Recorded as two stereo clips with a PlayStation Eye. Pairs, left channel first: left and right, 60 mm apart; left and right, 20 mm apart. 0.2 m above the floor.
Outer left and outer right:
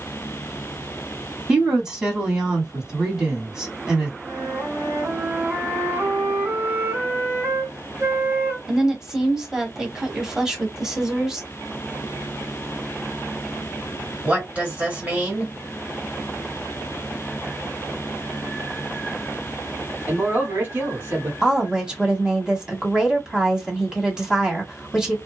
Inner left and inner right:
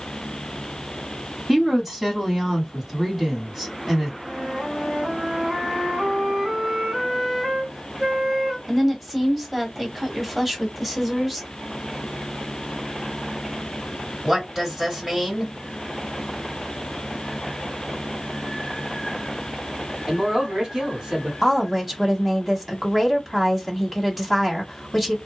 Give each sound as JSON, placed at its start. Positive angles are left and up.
{"t": 1.5, "sound": "a woman speaking", "side_deg": -10, "distance_m": 1.7}
{"t": 4.2, "sound": "a flute", "side_deg": -35, "distance_m": 1.6}
{"t": 8.7, "sound": "a woman speaking", "side_deg": -10, "distance_m": 1.0}
{"t": 14.2, "sound": "a woman speaking", "side_deg": -25, "distance_m": 2.0}
{"t": 20.1, "sound": "a man speaking", "side_deg": -30, "distance_m": 1.7}
{"t": 21.4, "sound": "a woman speaking", "side_deg": -10, "distance_m": 1.2}